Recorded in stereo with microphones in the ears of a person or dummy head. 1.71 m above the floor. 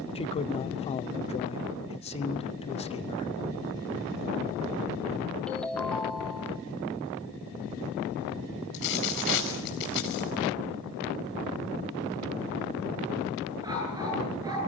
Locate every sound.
0.1 s a man speaking: 30° left (ahead or behind), 0.8 m
5.5 s a ringtone: 5° left (ahead or behind), 1.8 m
8.7 s a dropped coin: 65° left (ahead or behind), 8 m
13.6 s a dog barking: 20° right (ahead or behind), 9.5 m